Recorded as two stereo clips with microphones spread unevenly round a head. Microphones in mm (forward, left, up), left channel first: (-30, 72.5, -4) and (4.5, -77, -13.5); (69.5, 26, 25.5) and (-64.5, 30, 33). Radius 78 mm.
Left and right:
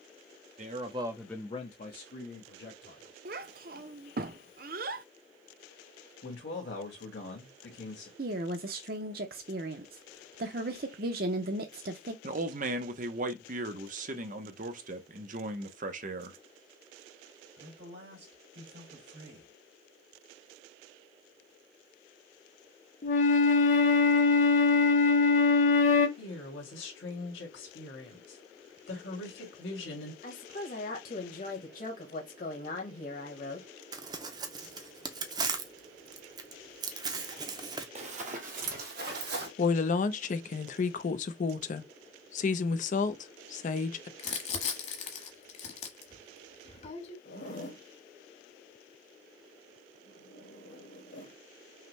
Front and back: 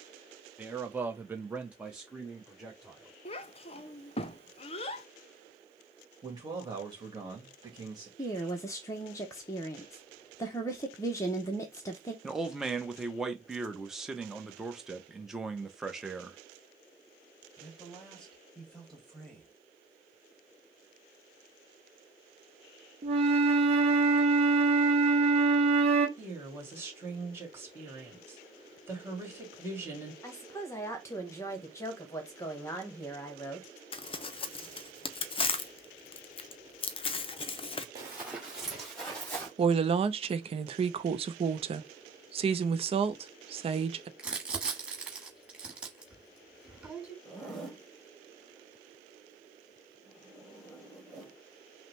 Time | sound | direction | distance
0.6 | a man speaking | 100° right | 1.1 m
3.2 | a child speaking | 45° right | 0.5 m
6.2 | a man speaking | 115° left | 1.6 m
8.2 | a woman speaking | 65° right | 0.6 m
12.2 | a man speaking | 95° right | 0.7 m
17.6 | a man speaking | 85° right | 2.5 m
23.0 | a flute | 135° left | 0.9 m
26.2 | a woman speaking | 105° left | 2.5 m
30.2 | a woman speaking | 65° left | 1.3 m
33.9 | crumpling | 25° right | 0.5 m
38.0 | running footsteps | 115° right | 1.6 m
39.6 | a woman speaking | 135° left | 0.6 m
44.2 | crumpling | 100° left | 1.2 m
47.2 | a zipper | 85° left | 2 m